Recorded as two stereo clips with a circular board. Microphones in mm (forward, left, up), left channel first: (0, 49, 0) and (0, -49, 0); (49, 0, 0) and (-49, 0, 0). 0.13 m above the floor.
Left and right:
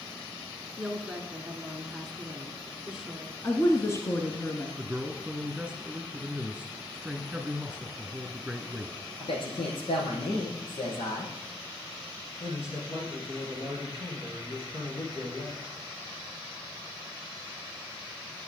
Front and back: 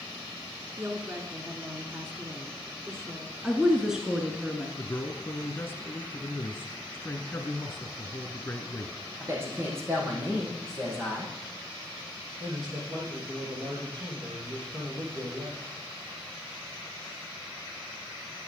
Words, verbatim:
The old redhead had long passed away. The short. I would have escorted her, but the girl clung desperately to the noose, strained every muscle to hold the great weight. I bet you can't spell my name, says I. Then he stepped lightly toward the larger chamber in which Colonel Woodville left.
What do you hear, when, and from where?
0.8 s a woman speaking: 165° right, 1.6 m
3.4 s a woman speaking: 100° left, 1.6 m
4.8 s a man speaking: 25° right, 1.8 m
9.2 s a man speaking: 115° left, 5 m
12.4 s a man speaking: 150° left, 3 m